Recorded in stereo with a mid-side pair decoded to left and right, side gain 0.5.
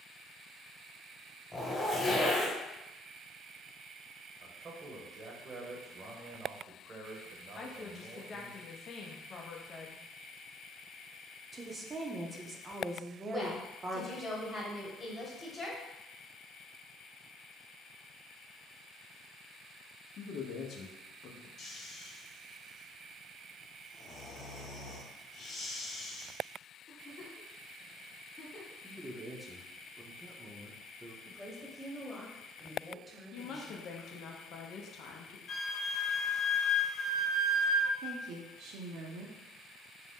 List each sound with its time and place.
1.5 s a zipper: 15° left, 1.2 m
4.4 s a man speaking: 45° right, 0.8 m
7.5 s a woman speaking: 45° left, 0.6 m
11.5 s a woman speaking: 30° right, 0.6 m
13.2 s a woman speaking: 15° left, 1.2 m
20.2 s a man speaking: 60° left, 0.6 m
21.6 s snoring: 50° left, 1.1 m
26.9 s a giggle: 40° left, 0.8 m
28.8 s a man speaking: 20° right, 0.7 m
31.2 s a woman speaking: 5° left, 1.0 m
33.3 s a woman speaking: 65° left, 0.6 m
35.5 s a flute: 55° left, 0.6 m
38.0 s a woman speaking: 70° right, 0.6 m